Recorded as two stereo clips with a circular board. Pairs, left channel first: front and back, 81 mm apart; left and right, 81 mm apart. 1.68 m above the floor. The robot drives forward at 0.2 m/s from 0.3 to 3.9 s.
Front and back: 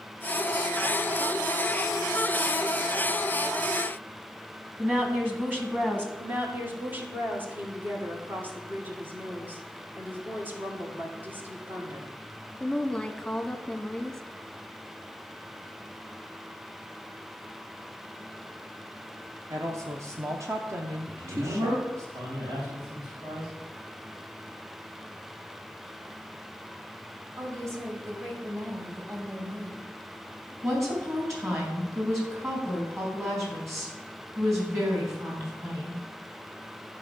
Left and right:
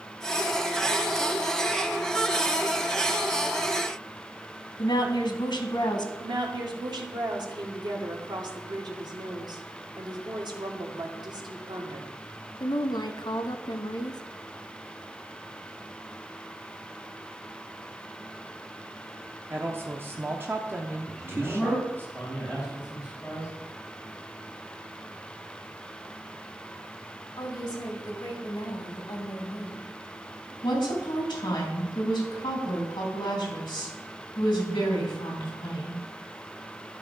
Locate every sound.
4.8 s a woman speaking: 110° left, 1.4 m
6.2 s a woman speaking: 115° right, 1.4 m
12.6 s a woman speaking: 80° left, 0.7 m
19.5 s a woman speaking: 140° right, 0.7 m
21.1 s a man speaking: 170° right, 3.5 m
27.4 s a woman speaking: 130° left, 2.5 m
30.6 s a woman speaking: 125° left, 3 m